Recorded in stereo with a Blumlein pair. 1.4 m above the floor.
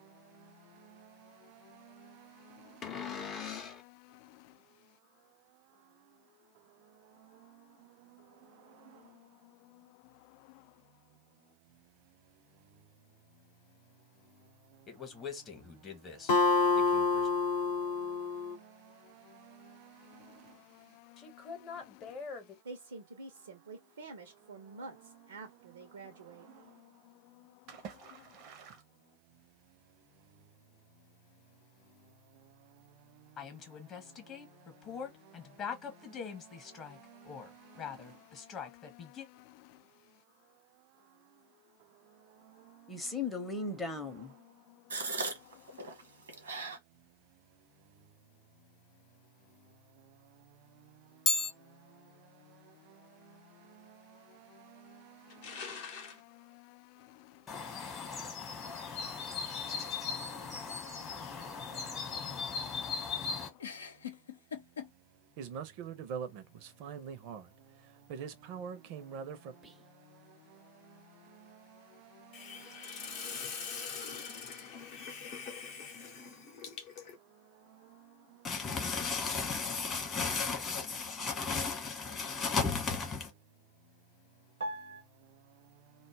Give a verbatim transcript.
It was Wisting who did this. She could not bear that they seemed to be simply famished for months after they graduate. I am to investigate, report, and back up the Damesley strike, or rather, the strike that begins. You seem to lean down. His muscular development was finely hard, but his power came rather from me.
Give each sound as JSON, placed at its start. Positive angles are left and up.
{"t": 2.8, "sound": "a cupboard door", "azimuth_deg": 25, "distance_m": 0.6}
{"t": 14.9, "sound": "a man speaking", "azimuth_deg": 25, "distance_m": 1.0}
{"t": 16.3, "sound": "a guitar", "azimuth_deg": 55, "distance_m": 0.8}
{"t": 21.2, "sound": "a woman speaking", "azimuth_deg": 30, "distance_m": 0.9}
{"t": 22.6, "sound": "a woman speaking", "azimuth_deg": -65, "distance_m": 0.6}
{"t": 27.7, "sound": "a splash", "azimuth_deg": -40, "distance_m": 0.6}
{"t": 33.4, "sound": "a woman speaking", "azimuth_deg": 30, "distance_m": 1.0}
{"t": 42.9, "sound": "a woman speaking", "azimuth_deg": 10, "distance_m": 0.7}
{"t": 44.9, "sound": "a gasp", "azimuth_deg": -70, "distance_m": 0.9}
{"t": 51.3, "sound": "a chime", "azimuth_deg": 30, "distance_m": 0.9}
{"t": 55.3, "sound": "crushing", "azimuth_deg": 45, "distance_m": 0.8}
{"t": 57.5, "sound": "a bird", "azimuth_deg": 30, "distance_m": 1.1}
{"t": 63.6, "sound": "a giggle", "azimuth_deg": 70, "distance_m": 0.6}
{"t": 65.4, "sound": "a man speaking", "azimuth_deg": -45, "distance_m": 0.6}
{"t": 69.6, "sound": "whispering", "azimuth_deg": -15, "distance_m": 0.6}
{"t": 72.3, "sound": "a hiss", "azimuth_deg": 45, "distance_m": 0.7}
{"t": 78.5, "sound": "crumpling", "azimuth_deg": 25, "distance_m": 1.1}
{"t": 84.6, "sound": "a piano", "azimuth_deg": -70, "distance_m": 0.7}